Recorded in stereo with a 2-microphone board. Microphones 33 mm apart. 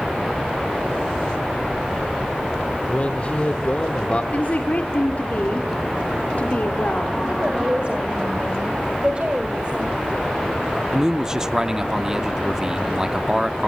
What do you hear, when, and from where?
2.9 s a man speaking: 40° left (ahead or behind), 1.7 m
4.3 s a woman speaking: 50° left (ahead or behind), 1.7 m
7.3 s a woman speaking: 35° right (ahead or behind), 1.9 m
10.9 s a man speaking: 15° right (ahead or behind), 0.6 m